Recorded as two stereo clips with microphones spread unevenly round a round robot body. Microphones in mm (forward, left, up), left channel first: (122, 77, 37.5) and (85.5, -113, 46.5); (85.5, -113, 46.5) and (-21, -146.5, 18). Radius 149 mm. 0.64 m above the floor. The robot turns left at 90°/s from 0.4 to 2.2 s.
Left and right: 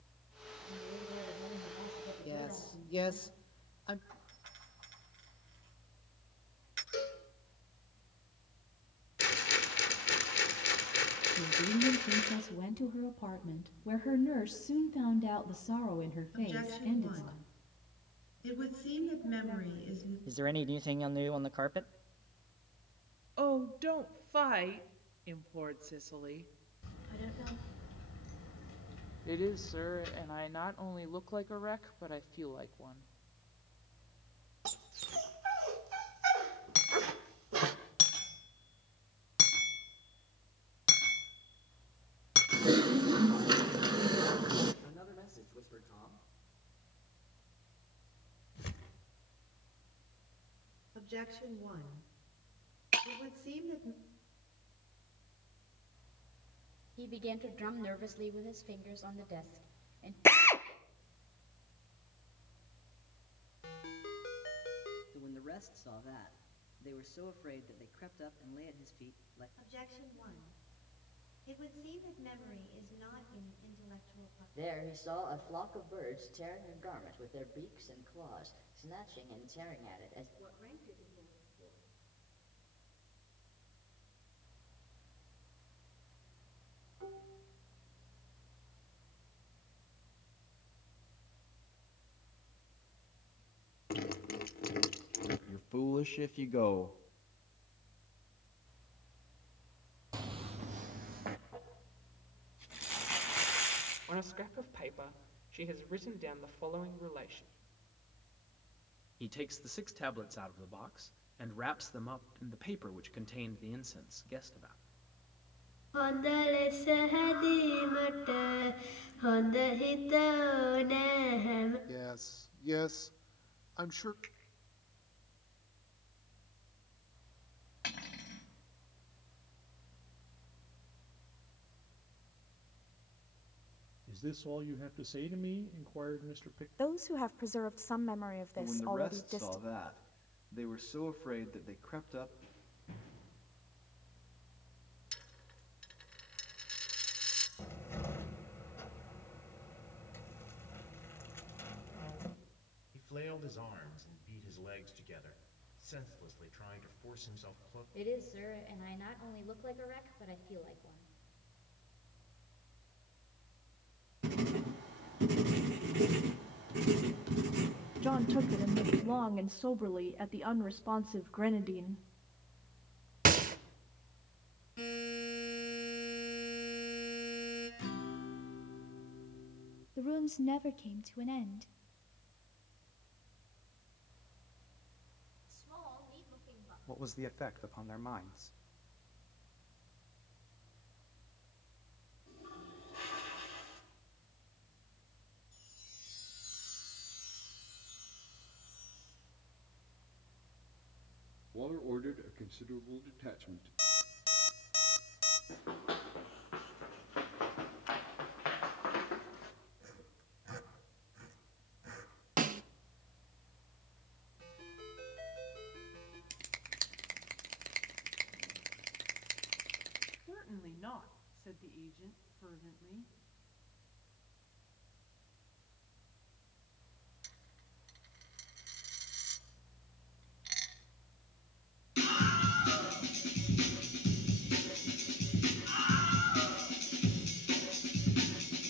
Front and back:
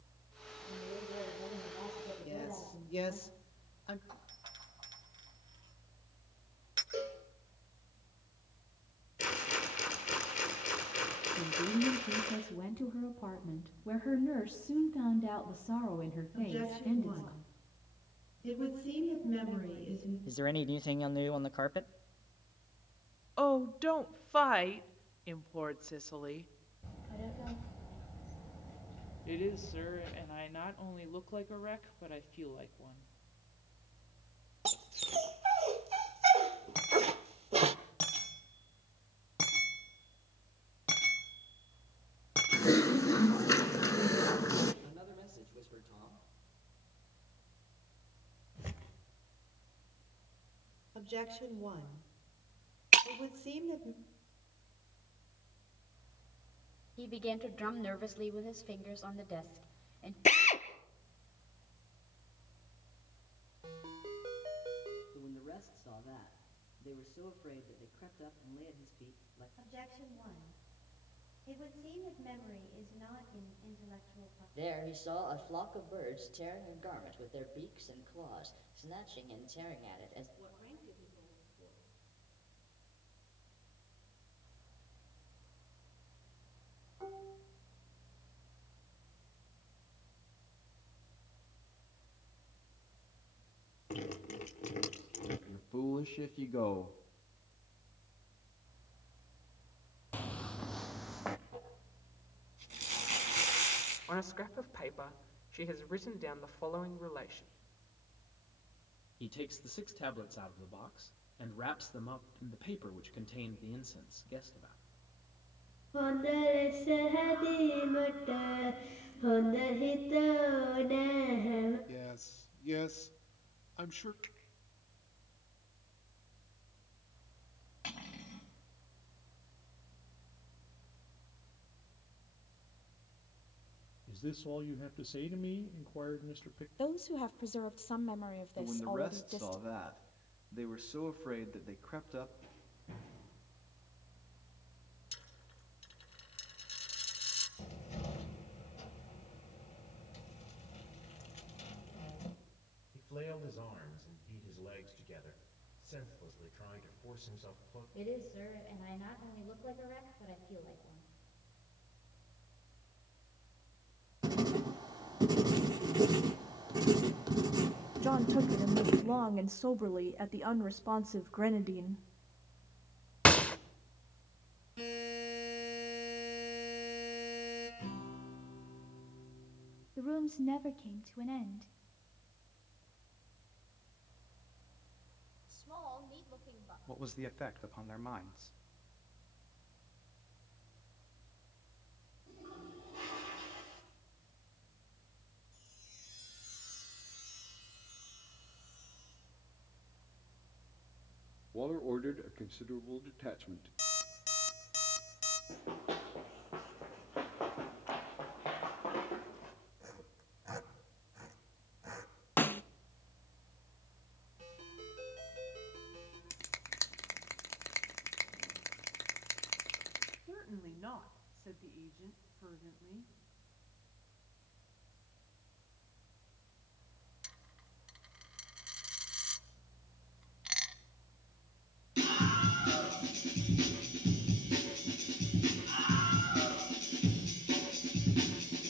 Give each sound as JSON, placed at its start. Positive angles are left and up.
{"t": 0.7, "sound": "a woman speaking", "azimuth_deg": -120, "distance_m": 9.5}
{"t": 2.2, "sound": "a man speaking", "azimuth_deg": 35, "distance_m": 1.1}
{"t": 4.1, "sound": "a doorbell", "azimuth_deg": -125, "distance_m": 4.0}
{"t": 6.9, "sound": "a cowbell", "azimuth_deg": 125, "distance_m": 1.5}
{"t": 9.2, "sound": "a rattle", "azimuth_deg": 65, "distance_m": 4.0}
{"t": 11.4, "sound": "a woman speaking", "azimuth_deg": 105, "distance_m": 1.3}
{"t": 16.3, "sound": "a woman speaking", "azimuth_deg": 75, "distance_m": 8.5}
{"t": 20.3, "sound": "a man speaking", "azimuth_deg": -35, "distance_m": 0.7}
{"t": 23.4, "sound": "a woman speaking", "azimuth_deg": -75, "distance_m": 1.1}
{"t": 26.8, "sound": "a child speaking", "azimuth_deg": 100, "distance_m": 1.8}
{"t": 29.2, "sound": "a woman speaking", "azimuth_deg": 10, "distance_m": 1.0}
{"t": 34.6, "sound": "a dog barking", "azimuth_deg": -125, "distance_m": 0.7}
{"t": 36.8, "sound": "hammering", "azimuth_deg": 100, "distance_m": 8.0}
{"t": 42.5, "sound": "typing on a keyboard", "azimuth_deg": -35, "distance_m": 1.2}
{"t": 44.8, "sound": "a man speaking", "azimuth_deg": 160, "distance_m": 2.0}
{"t": 48.5, "sound": "tearing paper", "azimuth_deg": 120, "distance_m": 2.5}
{"t": 51.0, "sound": "a woman speaking", "azimuth_deg": -150, "distance_m": 2.0}
{"t": 52.9, "sound": "breaking glass", "azimuth_deg": -165, "distance_m": 0.6}
{"t": 57.0, "sound": "a woman speaking", "azimuth_deg": -65, "distance_m": 3.0}
{"t": 60.2, "sound": "a drill", "azimuth_deg": 5, "distance_m": 0.9}
{"t": 63.6, "sound": "a ringtone", "azimuth_deg": 130, "distance_m": 0.7}
{"t": 65.1, "sound": "a man speaking", "azimuth_deg": 65, "distance_m": 1.4}
{"t": 69.6, "sound": "a woman speaking", "azimuth_deg": 120, "distance_m": 4.5}
{"t": 74.5, "sound": "a man speaking", "azimuth_deg": -175, "distance_m": 2.5}
{"t": 80.4, "sound": "a woman speaking", "azimuth_deg": -160, "distance_m": 9.5}
{"t": 87.0, "sound": "dishes clattering", "azimuth_deg": -100, "distance_m": 4.0}
{"t": 93.9, "sound": "dripping", "azimuth_deg": 40, "distance_m": 1.2}
{"t": 95.5, "sound": "a man speaking", "azimuth_deg": 70, "distance_m": 0.6}
{"t": 100.1, "sound": "footsteps", "azimuth_deg": -35, "distance_m": 0.9}
{"t": 101.5, "sound": "crumpling", "azimuth_deg": 175, "distance_m": 4.5}
{"t": 104.1, "sound": "a woman speaking", "azimuth_deg": -50, "distance_m": 2.5}
{"t": 109.2, "sound": "a man speaking", "azimuth_deg": -10, "distance_m": 1.2}
{"t": 115.9, "sound": "singing", "azimuth_deg": 90, "distance_m": 2.0}
{"t": 121.9, "sound": "a man speaking", "azimuth_deg": 15, "distance_m": 0.9}
{"t": 124.2, "sound": "a finger snap", "azimuth_deg": -130, "distance_m": 1.8}
{"t": 127.8, "sound": "cutlery clinking", "azimuth_deg": 50, "distance_m": 3.0}
{"t": 134.1, "sound": "a man speaking", "azimuth_deg": -30, "distance_m": 0.9}
{"t": 136.8, "sound": "a woman speaking", "azimuth_deg": 15, "distance_m": 0.8}
{"t": 138.6, "sound": "a man speaking", "azimuth_deg": 155, "distance_m": 1.3}
{"t": 142.4, "sound": "a rattle", "azimuth_deg": 140, "distance_m": 9.5}
{"t": 145.1, "sound": "a dropped coin", "azimuth_deg": -5, "distance_m": 2.0}
{"t": 147.6, "sound": "a cupboard door", "azimuth_deg": 0, "distance_m": 1.6}
{"t": 152.9, "sound": "a man speaking", "azimuth_deg": 80, "distance_m": 3.0}
{"t": 157.9, "sound": "a woman speaking", "azimuth_deg": 45, "distance_m": 2.5}
{"t": 164.2, "sound": "writing", "azimuth_deg": -125, "distance_m": 1.8}
{"t": 168.0, "sound": "a woman speaking", "azimuth_deg": 175, "distance_m": 0.7}
{"t": 173.2, "sound": "a gunshot", "azimuth_deg": -55, "distance_m": 0.6}
{"t": 174.8, "sound": "a buzzer", "azimuth_deg": 140, "distance_m": 3.5}
{"t": 177.8, "sound": "a guitar", "azimuth_deg": 60, "distance_m": 1.0}
{"t": 180.0, "sound": "a woman speaking", "azimuth_deg": 110, "distance_m": 0.7}
{"t": 185.5, "sound": "a woman speaking", "azimuth_deg": -115, "distance_m": 4.5}
{"t": 186.9, "sound": "a man speaking", "azimuth_deg": 125, "distance_m": 0.7}
{"t": 192.3, "sound": "a toilet flushing", "azimuth_deg": 135, "distance_m": 5.0}
{"t": 195.5, "sound": "a chime", "azimuth_deg": 110, "distance_m": 7.0}
{"t": 201.5, "sound": "a man speaking", "azimuth_deg": -85, "distance_m": 1.2}
{"t": 203.8, "sound": "an alarm clock", "azimuth_deg": 15, "distance_m": 2.0}
{"t": 205.5, "sound": "running footsteps", "azimuth_deg": 135, "distance_m": 3.0}
{"t": 209.8, "sound": "sawing", "azimuth_deg": -100, "distance_m": 2.5}
{"t": 212.4, "sound": "a snare drum", "azimuth_deg": -65, "distance_m": 0.6}
{"t": 214.4, "sound": "a ringtone", "azimuth_deg": -155, "distance_m": 5.0}
{"t": 216.3, "sound": "a finger snap", "azimuth_deg": -55, "distance_m": 1.0}
{"t": 220.3, "sound": "a woman speaking", "azimuth_deg": 160, "distance_m": 1.5}
{"t": 227.2, "sound": "a dropped coin", "azimuth_deg": -75, "distance_m": 1.1}
{"t": 232.0, "sound": "a scream", "azimuth_deg": 130, "distance_m": 7.5}